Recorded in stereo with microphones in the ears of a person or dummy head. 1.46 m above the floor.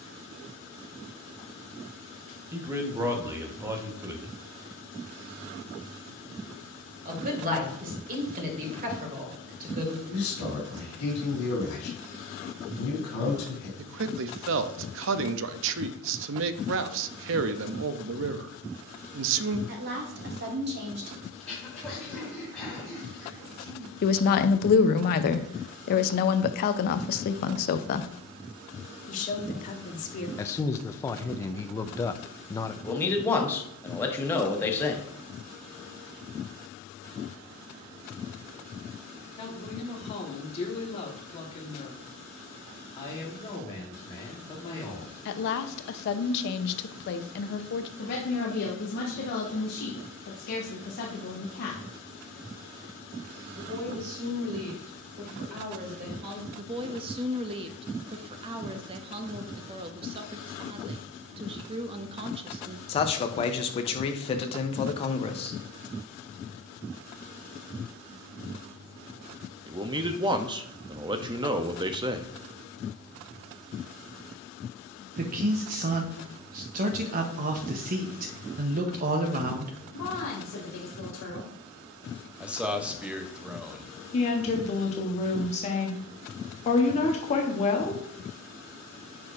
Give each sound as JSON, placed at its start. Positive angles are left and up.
{"t": 2.5, "sound": "a man speaking", "side_deg": -15, "distance_m": 1.1}
{"t": 7.0, "sound": "a man speaking", "side_deg": -45, "distance_m": 2.0}
{"t": 10.1, "sound": "a man speaking", "side_deg": 80, "distance_m": 2.5}
{"t": 13.8, "sound": "a man speaking", "side_deg": -65, "distance_m": 0.6}
{"t": 19.7, "sound": "a woman speaking", "side_deg": -55, "distance_m": 1.4}
{"t": 21.3, "sound": "throat clearing", "side_deg": 10, "distance_m": 3.5}
{"t": 24.0, "sound": "a woman speaking", "side_deg": 50, "distance_m": 0.6}
{"t": 29.1, "sound": "a woman speaking", "side_deg": 45, "distance_m": 1.1}
{"t": 30.4, "sound": "a man speaking", "side_deg": 15, "distance_m": 0.5}
{"t": 32.8, "sound": "a man speaking", "side_deg": 10, "distance_m": 1.2}
{"t": 39.4, "sound": "a woman speaking", "side_deg": 35, "distance_m": 1.4}
{"t": 43.0, "sound": "a man speaking", "side_deg": 25, "distance_m": 1.2}
{"t": 45.2, "sound": "a woman speaking", "side_deg": 60, "distance_m": 0.7}
{"t": 48.0, "sound": "a woman speaking", "side_deg": 55, "distance_m": 1.0}
{"t": 53.5, "sound": "a woman speaking", "side_deg": -55, "distance_m": 3.5}
{"t": 56.5, "sound": "a woman speaking", "side_deg": -30, "distance_m": 0.5}
{"t": 62.9, "sound": "a man speaking", "side_deg": 30, "distance_m": 0.7}
{"t": 69.7, "sound": "a man speaking", "side_deg": -20, "distance_m": 0.5}
{"t": 75.2, "sound": "a man speaking", "side_deg": -50, "distance_m": 0.7}
{"t": 79.9, "sound": "a woman speaking", "side_deg": 80, "distance_m": 1.8}
{"t": 82.4, "sound": "a man speaking", "side_deg": -5, "distance_m": 0.7}
{"t": 84.1, "sound": "a woman speaking", "side_deg": 35, "distance_m": 1.0}